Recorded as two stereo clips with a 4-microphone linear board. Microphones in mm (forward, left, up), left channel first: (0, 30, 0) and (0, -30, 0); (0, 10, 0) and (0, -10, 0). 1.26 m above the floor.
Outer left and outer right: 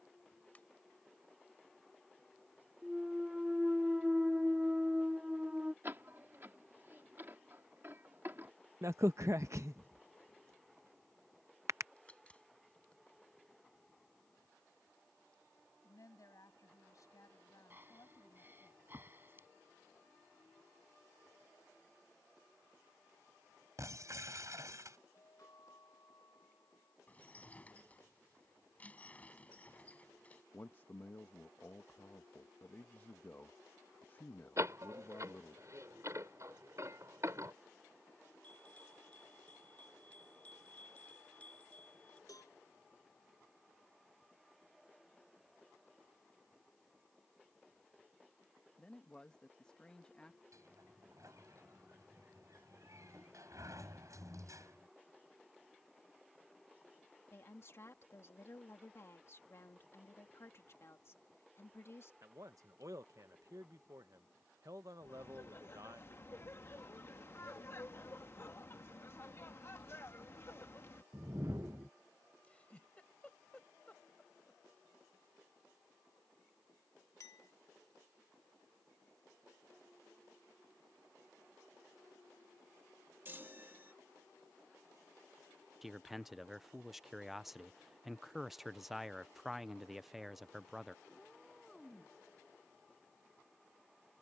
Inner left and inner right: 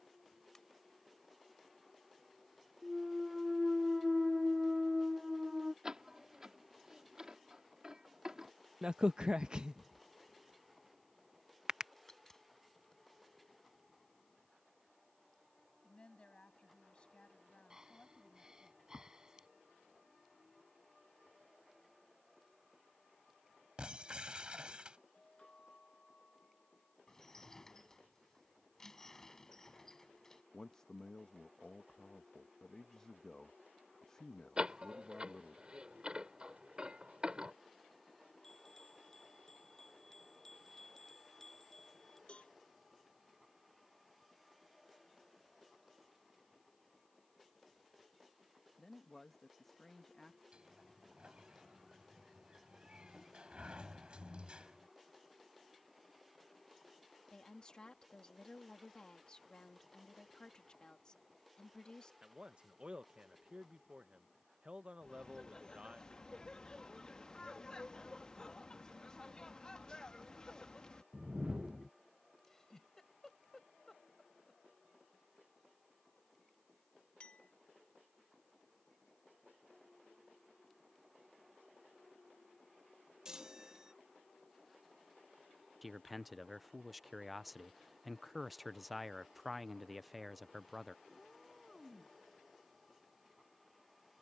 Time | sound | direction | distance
0.6 | a ringtone | 25° left (ahead or behind) | ?
2.8 | a clunk | 20° right (ahead or behind) | ?
5.8 | a door slam | 40° right (ahead or behind) | ?
8.8 | a crack | 55° right (ahead or behind) | ?
12.0 | a crack | 20° left (ahead or behind) | ?
15.8 | a woman speaking | 65° left (ahead or behind) | ?
17.7 | breathing | 40° right (ahead or behind) | ?
23.8 | breaking glass | 65° right (ahead or behind) | ?
25.1 | a chime | 75° left (ahead or behind) | ?
27.1 | dishes clattering | 25° left (ahead or behind) | ?
30.5 | a man speaking | 40° left (ahead or behind) | ?
34.6 | a door slam | 60° right (ahead or behind) | ?
38.4 | a bell | 25° left (ahead or behind) | ?
42.3 | a cowbell | 85° left | ?
48.8 | a man speaking | 15° left (ahead or behind) | ?
50.5 | a sliding door | 65° right (ahead or behind) | ?
57.3 | a woman speaking | 50° left (ahead or behind) | ?
62.2 | a man speaking | 70° right (ahead or behind) | ?
65.0 | laughter | 45° left (ahead or behind) | ?
71.1 | a whoosh | 55° right (ahead or behind) | ?
72.4 | a giggle | 20° left (ahead or behind) | ?
77.2 | a clink | 75° left (ahead or behind) | ?
83.2 | a chime | 40° right (ahead or behind) | ?
85.8 | a man speaking | 5° right (ahead or behind) | ?
91.0 | a cat meowing | 5° left (ahead or behind) | ?